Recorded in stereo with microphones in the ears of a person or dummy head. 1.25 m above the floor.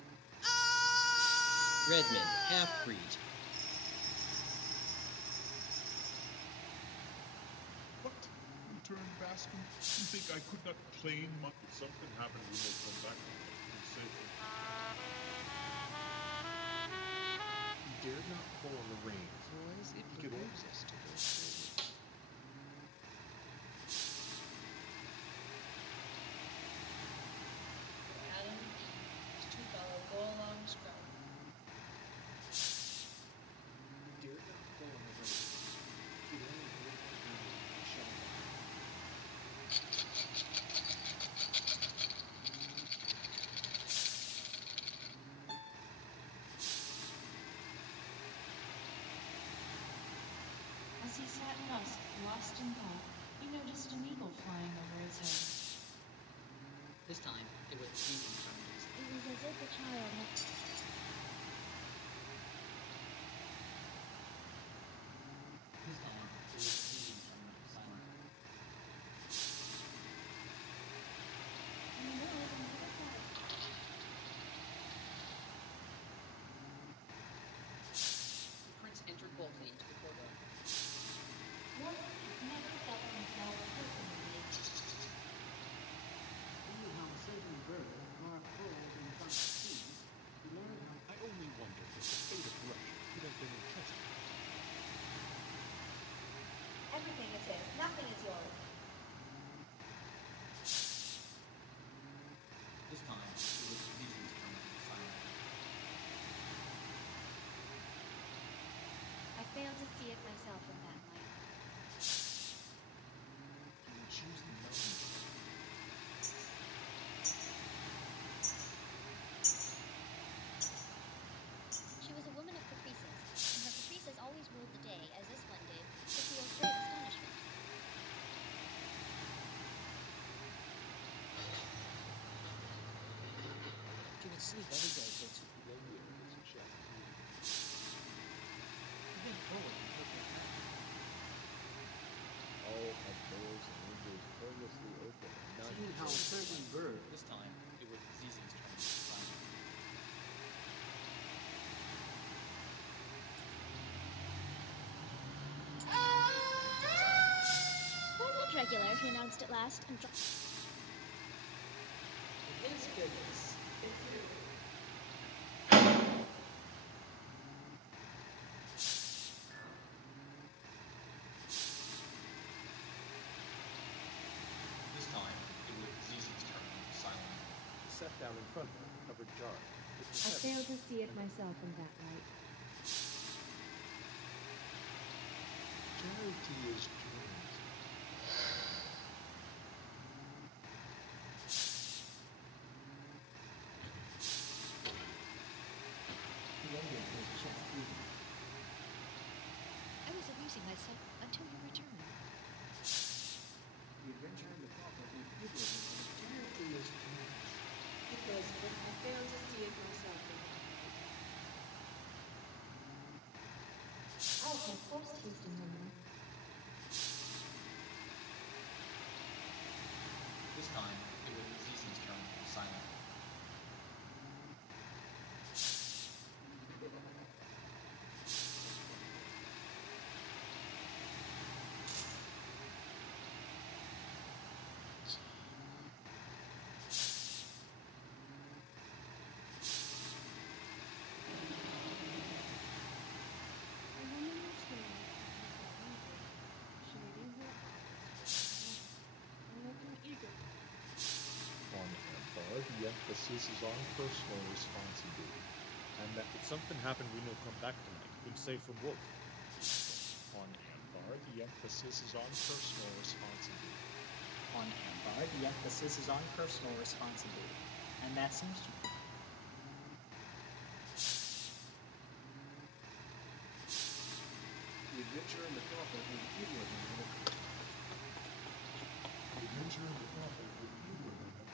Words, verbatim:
Redmond, half-breed. What? Returned Bascom? You think I could not claim my... Something happened, we will come back and say... You dared not pull on the reins. Boys, it behooves us to go forward. Adam is to follow go along Sprout. You dared not pull on the reins. You could only hold my ground and shuttle by. As he sat thus, lost in thought, he noticed an eagle flying over his head. This time, it was Phoebe's turn to be silent. It was as if a child had... This time, it was Phoebe's turn to be silent. Oh no, we never thought of... The prince entered boldly into the courtyard. Morton has never felt himself personally... Seeing how a certain bird carved holes in the trunk of trees, he learned how... I only wondered if the fate of Russia could have been entrusted to such a man. Everything is his. Nothing is yours. This time, it was Zizi's turn to be silent. I failed to see it myself in that light. He will choose the melting trail. She was a woman of caprices, and her caprices always ruled the day, as this one did, to Theo's great astonishment. She would sleep every day till two... He lay near his chest, heaving. He bent forward and took her hand. All had doors and windows carelessly open, and not... Seeing how a certain bird... This time, it was Zizi's turn to be silent. Regular, he announced at last, and dropped. His goodness. It too. This time, it was Zizi's turn to be silent. He sat down in front of her, the covered jar, which was I heavy. failed to see it myself in that light. Charity is generous. He lay there, his chest heaving. I was amusing myself until your return. The adventure and the pauper grew feebler with every... Charity is generous. It was... It... I failed to see it myself in that light. Alf had forced haste in memory. This time, it was Zizi's turn to be silent. A woman was standing at her garden gate, shading her eyes with her hand, and looking eagerly. On Empire, the emphasis is on personal responsibility. And that if something happened, we know come back tonight. Him safe from Wolf, he explained. On Empire, the emphasis is on personal responsibility. On Empire, the emphasis is on personal responsibility. And that seems to... The adventure and the pauper grew feebler than ever. The adventure and the pauper grew feebler than ever.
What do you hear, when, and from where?
0.4 s a scream: 5° left (ahead or behind), 0.6 m
1.9 s a man speaking: 45° left (ahead or behind), 0.9 m
3.5 s a bell: 50° right (ahead or behind), 6 m
8.0 s a man speaking: 60° left (ahead or behind), 1.0 m
11.6 s a man speaking: 70° right (ahead or behind), 2 m
14.4 s a trumpet: centre (ahead or behind), 0.5 m
17.9 s a man speaking: 10° right (ahead or behind), 1.4 m
19.5 s a woman speaking: 50° left (ahead or behind), 0.6 m
21.8 s a snare drum: 35° right (ahead or behind), 1.4 m
28.1 s a woman speaking: 45° right (ahead or behind), 3 m
34.0 s a man speaking: 40° right (ahead or behind), 3.5 m
39.7 s a rattle: 10° left (ahead or behind), 1.0 m
45.5 s a guitar: 35° right (ahead or behind), 2.5 m
51.0 s a woman speaking: 60° right (ahead or behind), 5.5 m
57.1 s a man speaking: 35° left (ahead or behind), 1.3 m
59.0 s a woman speaking: 5° right (ahead or behind), 1.1 m
60.4 s keys jangling: 20° right (ahead or behind), 2.5 m
65.8 s a man speaking: 55° right (ahead or behind), 4.5 m
71.9 s a woman speaking: 55° left (ahead or behind), 3.5 m
73.3 s a dropped coin: 25° right (ahead or behind), 5.5 m
78.7 s a man speaking: 40° left (ahead or behind), 3 m
81.8 s a woman speaking: centre (ahead or behind), 7 m
84.5 s a bird: 30° left (ahead or behind), 5 m
86.7 s a man speaking: 90° left, 1.8 m
91.1 s a man speaking: 35° right (ahead or behind), 0.7 m
96.9 s a woman speaking: 15° right (ahead or behind), 6 m
102.9 s a man speaking: 50° right (ahead or behind), 8 m
109.3 s a woman speaking: 5° right (ahead or behind), 2 m
113.8 s a man speaking: 35° left (ahead or behind), 6 m
116.2 s hammering: 15° right (ahead or behind), 4.5 m
122.0 s a woman speaking: centre (ahead or behind), 0.9 m
126.6 s a guitar: 20° right (ahead or behind), 0.7 m
131.3 s a squeak: 20° right (ahead or behind), 2.5 m
134.2 s a man speaking: 25° left (ahead or behind), 0.8 m
135.6 s a man speaking: 35° left (ahead or behind), 3 m
139.2 s a man speaking: 80° right, 0.9 m
142.6 s a man speaking: 20° right (ahead or behind), 0.7 m
145.6 s a man speaking: 75° right (ahead or behind), 2.5 m
147.1 s a man speaking: 35° right (ahead or behind), 1.0 m
153.4 s a siren: 65° right (ahead or behind), 8 m; by 159.2 s 70° right (ahead or behind), 5.5 m
158.2 s a woman speaking: 35° left (ahead or behind), 0.6 m
162.4 s a man speaking: 50° left (ahead or behind), 4 m
163.8 s a door slam: 45° right (ahead or behind), 1.1 m
169.5 s a clink: 55° right (ahead or behind), 6.5 m
174.9 s a man speaking: 30° left (ahead or behind), 8.5 m
177.8 s a man speaking: 10° right (ahead or behind), 1.2 m
180.2 s a woman speaking: 40° right (ahead or behind), 0.8 m
186.0 s a man speaking: 50° left (ahead or behind), 1.2 m
188.1 s breathing: 75° right (ahead or behind), 4.5 m
193.7 s a cupboard door: 20° right (ahead or behind), 10 m
196.6 s a man speaking: 60° right (ahead or behind), 9 m
200.1 s a woman speaking: 45° right (ahead or behind), 0.7 m
204.0 s a man speaking: 60° right (ahead or behind), 2 m
206.2 s a man speaking: 65° left (ahead or behind), 3.5 m
208.8 s a woman speaking: 65° right (ahead or behind), 4 m
214.4 s a woman speaking: 30° right (ahead or behind), 4 m
220.5 s a man speaking: 25° left (ahead or behind), 7.5 m
226.4 s laughter: 60° left (ahead or behind), 2.5 m
231.9 s a dropped coin: 80° right, 5 m
235.1 s whispering: centre (ahead or behind), 1.4 m
241.2 s tape being pulled: 70° right (ahead or behind), 3 m
244.0 s a woman speaking: 50° right (ahead or behind), 1.6 m
250.4 s a thud: 35° left (ahead or behind), 1.4 m
251.7 s a man speaking: 25° right (ahead or behind), 0.8 m
256.3 s a man speaking: 5° right (ahead or behind), 0.6 m
260.3 s a man speaking: 60° left (ahead or behind), 0.6 m
264.5 s a man speaking: 75° left (ahead or behind), 1.7 m
268.8 s a guitar: 25° left (ahead or behind), 0.5 m
274.9 s a man speaking: 5° left (ahead or behind), 3 m
277.3 s running footsteps: 55° left (ahead or behind), 2 m; by 280.3 s 40° right (ahead or behind), 2.5 m
279.3 s a man speaking: 50° right (ahead or behind), 3.5 m